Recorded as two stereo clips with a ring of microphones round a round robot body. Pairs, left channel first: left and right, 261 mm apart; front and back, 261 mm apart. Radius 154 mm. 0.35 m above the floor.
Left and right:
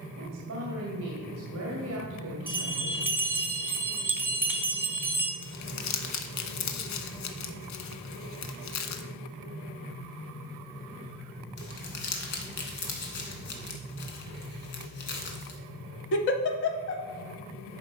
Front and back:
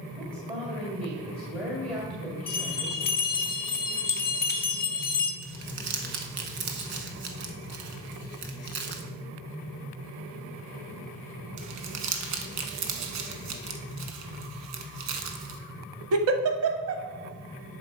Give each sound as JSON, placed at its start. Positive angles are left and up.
{"t": 0.1, "sound": "a woman speaking", "azimuth_deg": -120, "distance_m": 2.0}
{"t": 2.5, "sound": "a bell", "azimuth_deg": -15, "distance_m": 1.3}
{"t": 5.4, "sound": "crumpling", "azimuth_deg": 125, "distance_m": 0.5}
{"t": 11.6, "sound": "crumpling", "azimuth_deg": 145, "distance_m": 0.8}
{"t": 16.1, "sound": "a giggle", "azimuth_deg": 140, "distance_m": 0.6}